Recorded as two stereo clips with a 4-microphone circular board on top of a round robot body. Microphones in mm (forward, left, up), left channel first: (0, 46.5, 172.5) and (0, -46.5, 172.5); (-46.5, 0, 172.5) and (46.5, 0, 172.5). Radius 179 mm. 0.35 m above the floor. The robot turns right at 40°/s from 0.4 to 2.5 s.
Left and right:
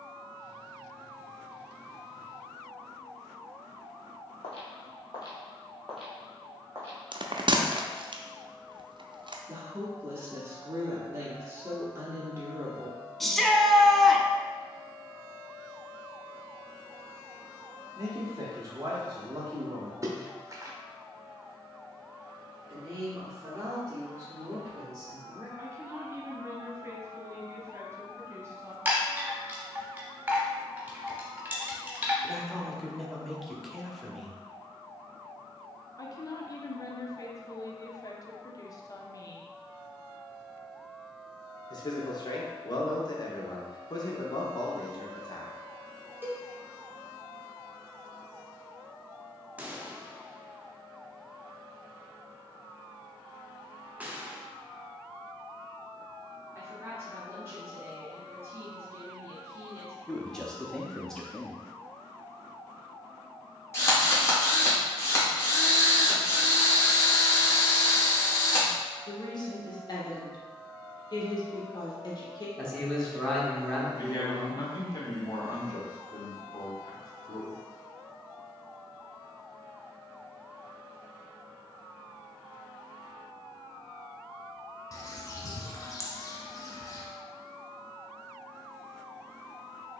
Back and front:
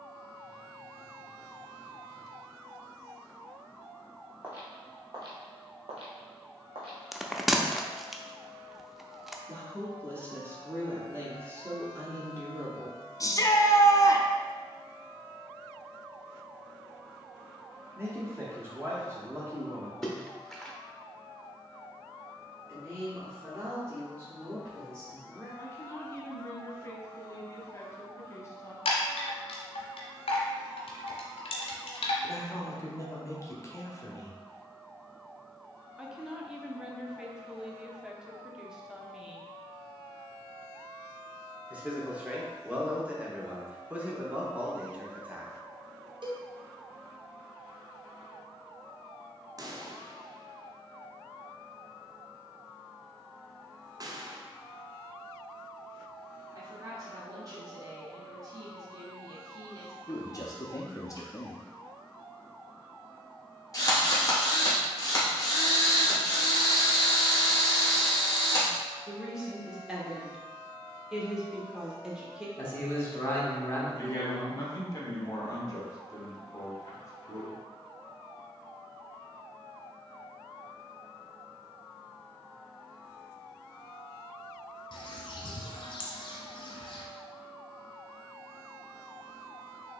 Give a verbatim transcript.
The hopelessness grew at length so unendurable. Make him think his wife is a lucky woman. The name of Finalti was Rutgers and Rick. I cannot even render faithfully the effect it produces on... But I thought I could never make you care for me. I cannot even render faithfully the effect it produces on me. His physical strength, well known to everyone, put him above all danger of attack. I forgot to have luncheon today, and Roti has given me a keen int- It would be just the thing for Mister Finn. The reason is evident. It is because education... As he was driving rapidly you know, along... nothing can be more unjust than to call cats cruel.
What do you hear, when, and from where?
4.4 s footsteps: 75° left, 1.4 m; by 7.8 s 45° right, 2.5 m
7.1 s a bell: 90° right, 0.6 m
9.5 s a woman speaking: 50° right, 1.4 m
13.2 s a shout: 175° left, 0.9 m
18.0 s a man speaking: 50° right, 1.3 m
20.0 s a splash: 95° right, 1.1 m
22.7 s a woman speaking: 50° right, 1.7 m
25.6 s a woman speaking: 135° right, 1.3 m
28.9 s a chime: 165° right, 0.7 m
32.2 s a man speaking: straight behind, 1.2 m
36.0 s a woman speaking: 80° left, 1.0 m
41.7 s a man speaking: 70° left, 1.3 m
46.2 s a cowbell: 25° right, 1.2 m
49.6 s a pop: 20° right, 0.9 m
56.5 s a woman speaking: 35° right, 1.5 m
60.1 s a man speaking: 170° left, 0.9 m
63.7 s a drill: 140° left, 1.9 m
69.1 s a woman speaking: 80° left, 1.7 m
72.6 s a man speaking: 160° left, 1.5 m
74.0 s a man speaking: 130° left, 1.5 m
84.9 s a bird: 145° left, 0.6 m